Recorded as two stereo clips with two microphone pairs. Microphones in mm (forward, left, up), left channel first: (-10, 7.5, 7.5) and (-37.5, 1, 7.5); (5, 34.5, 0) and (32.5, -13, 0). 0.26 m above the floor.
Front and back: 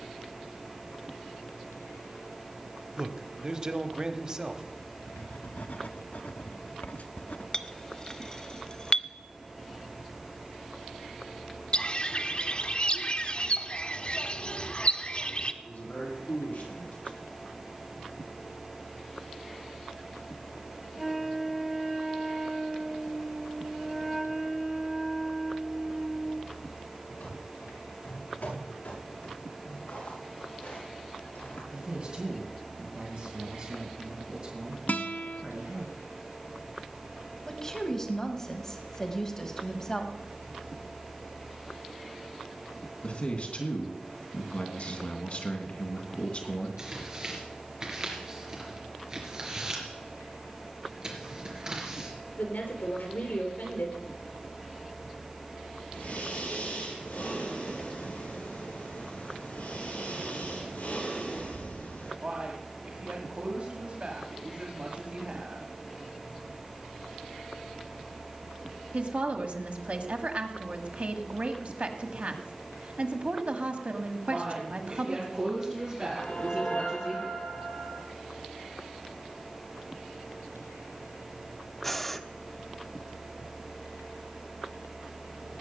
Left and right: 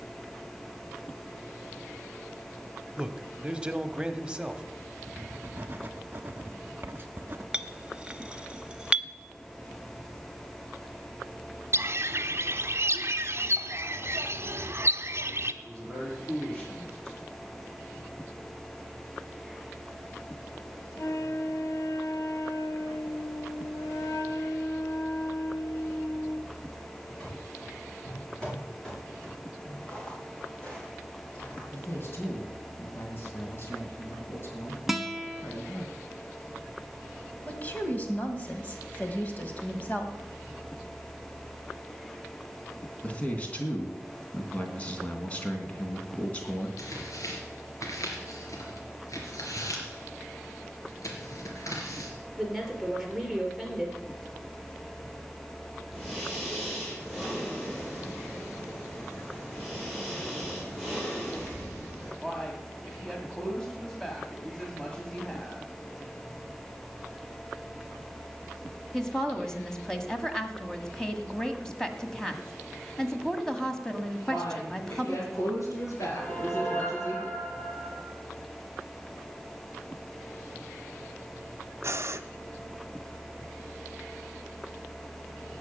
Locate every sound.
3.0 s a man speaking: 120° right, 1.1 m
5.1 s writing: 10° right, 0.8 m
7.5 s a clink: 15° right, 0.9 m
11.7 s a bird: 30° right, 0.8 m
15.6 s a man speaking: 40° left, 7 m
21.0 s a flute: 115° left, 0.8 m
27.2 s running footsteps: 45° left, 8.5 m; by 29.4 s 40° left, 7 m
29.6 s footsteps: 50° left, 8 m; by 31.6 s 40° left, 8.5 m
31.7 s a man speaking: 150° left, 2.5 m
34.9 s a guitar: 25° left, 1.2 m
37.5 s a woman speaking: 75° left, 1.8 m
43.0 s a man speaking: 55° left, 3 m
46.8 s tearing paper: 130° left, 4 m
52.4 s a woman speaking: 25° left, 4.5 m
55.9 s breathing: 30° left, 8 m
62.2 s a man speaking: 170° right, 2.0 m
68.9 s a woman speaking: 165° right, 1.6 m
74.3 s a man speaking: 140° left, 4.5 m
76.2 s a whoosh: 55° left, 3 m
81.8 s breathing: 70° right, 0.7 m